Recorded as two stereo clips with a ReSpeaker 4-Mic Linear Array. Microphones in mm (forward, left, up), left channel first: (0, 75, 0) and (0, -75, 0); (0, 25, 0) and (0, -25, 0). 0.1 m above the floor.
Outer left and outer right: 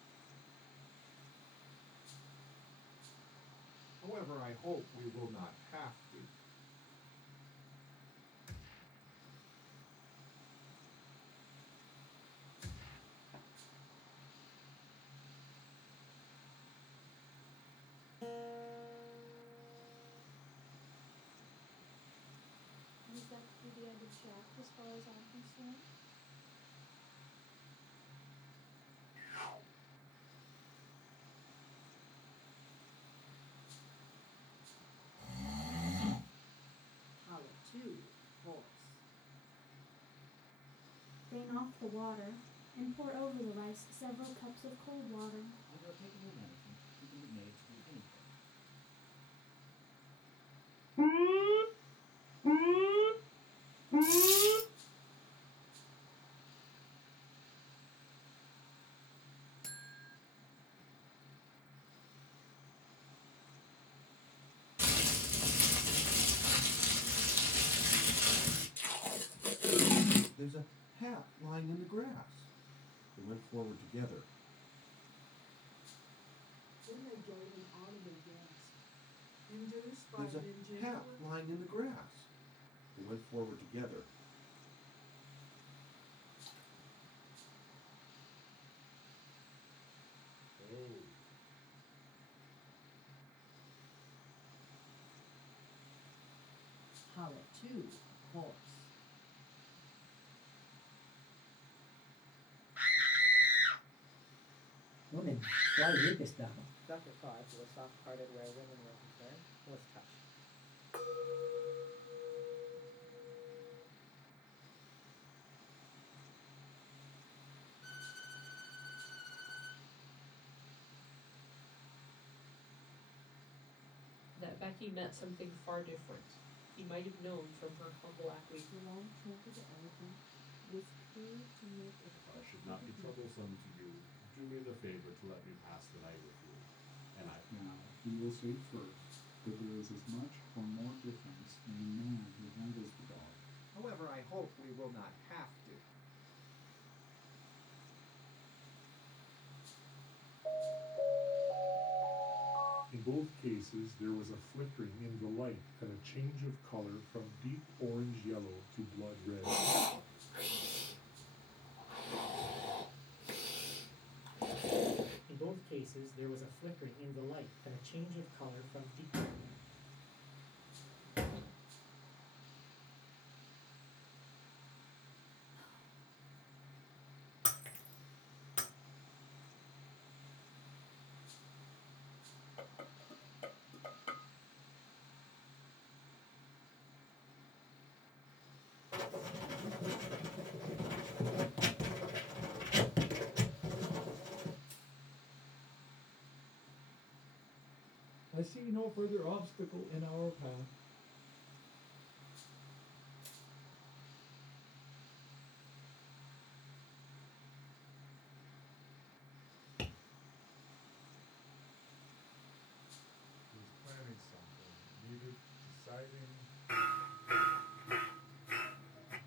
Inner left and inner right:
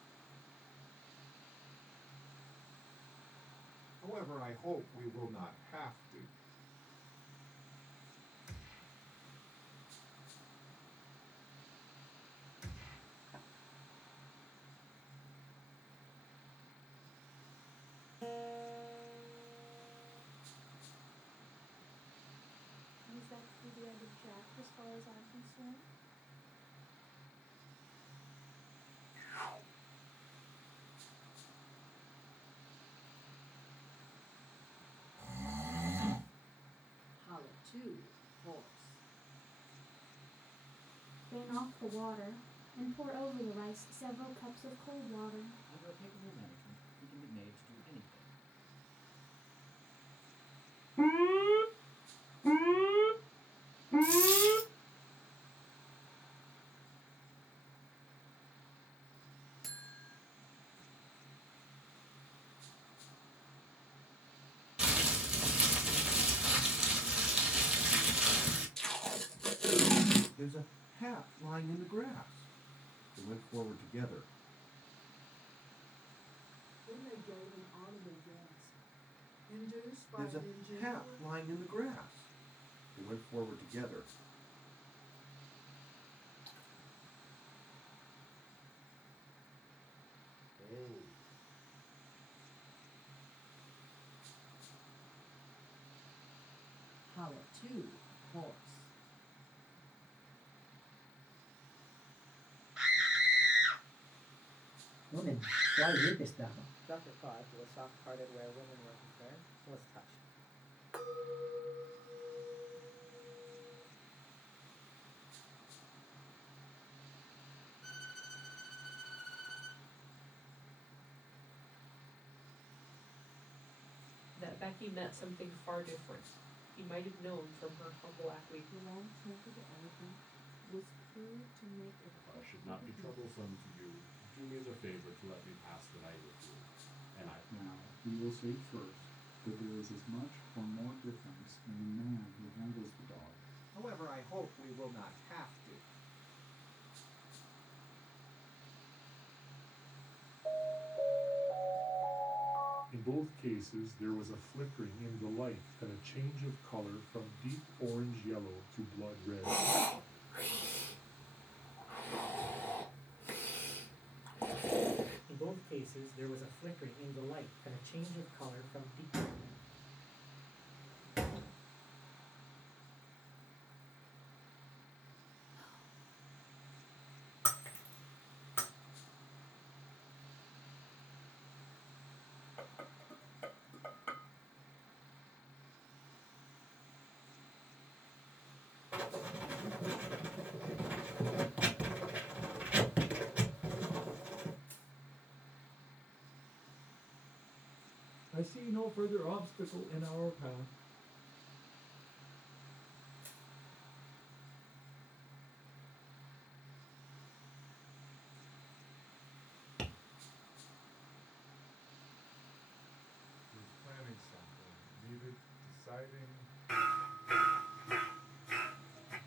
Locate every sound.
4.0 s a man speaking: 5° right (ahead or behind), 1.9 m; by 6.3 s 10° right (ahead or behind), 2 m
8.5 s a gunshot: 10° right (ahead or behind), 1.4 m
13.3 s tapping: 40° left (ahead or behind), 1.1 m
18.2 s a guitar: centre (ahead or behind), 0.9 m
23.1 s a woman speaking: 35° right (ahead or behind), 1.6 m
29.2 s a whoosh: 50° left (ahead or behind), 0.9 m
35.2 s snoring: 55° right (ahead or behind), 0.7 m
37.2 s a woman speaking: centre (ahead or behind), 1.2 m
41.3 s a woman speaking: 10° right (ahead or behind), 1.1 m
45.7 s a man speaking: 15° left (ahead or behind), 2 m
51.0 s an alarm: 35° left (ahead or behind), 2 m
54.0 s a dropped coin: 25° left (ahead or behind), 1.5 m
59.6 s a buzzer: 5° left (ahead or behind), 0.5 m
64.8 s crumpling: 15° right (ahead or behind), 1.1 m
68.8 s tape being pulled: 15° left (ahead or behind), 0.5 m
70.4 s a man speaking: 30° left (ahead or behind), 1.9 m
76.9 s a woman speaking: 20° right (ahead or behind), 1.1 m
80.2 s a man speaking: 30° right (ahead or behind), 1.6 m
86.4 s a splash: 35° left (ahead or behind), 2 m
90.6 s a man speaking: 20° right (ahead or behind), 1.1 m
97.1 s a woman speaking: 5° right (ahead or behind), 1.7 m
102.8 s a scream: 10° right (ahead or behind), 1.2 m
105.1 s a man speaking: 20° left (ahead or behind), 1.1 m
106.9 s a man speaking: 5° left (ahead or behind), 1.4 m
110.9 s a clink: 10° right (ahead or behind), 1.1 m
117.8 s a violin: centre (ahead or behind), 1.4 m
124.3 s a woman speaking: 35° left (ahead or behind), 1.7 m
128.7 s a woman speaking: 10° left (ahead or behind), 1.7 m
132.1 s a man speaking: 5° right (ahead or behind), 2 m
137.5 s a man speaking: 25° left (ahead or behind), 1.3 m
143.7 s a man speaking: 5° left (ahead or behind), 1.1 m
150.4 s an alarm: 10° right (ahead or behind), 1.6 m
152.9 s a man speaking: 5° left (ahead or behind), 1.6 m
159.4 s breathing: 40° left (ahead or behind), 1.8 m
165.3 s a man speaking: 40° left (ahead or behind), 1.4 m
169.1 s a door slam: 10° right (ahead or behind), 0.8 m
175.6 s whispering: 20° right (ahead or behind), 1.7 m
177.4 s breaking glass: 55° left (ahead or behind), 0.7 m
182.6 s dishes clattering: 40° left (ahead or behind), 1.8 m
188.9 s writing: 25° right (ahead or behind), 1.2 m
194.7 s crushing: 35° left (ahead or behind), 1.7 m
198.3 s a man speaking: 25° left (ahead or behind), 1.7 m
203.2 s crushing: 40° right (ahead or behind), 0.8 m
209.8 s tapping: 10° left (ahead or behind), 1.0 m
213.5 s a man speaking: 20° right (ahead or behind), 1.2 m
216.7 s hammering: 10° left (ahead or behind), 0.8 m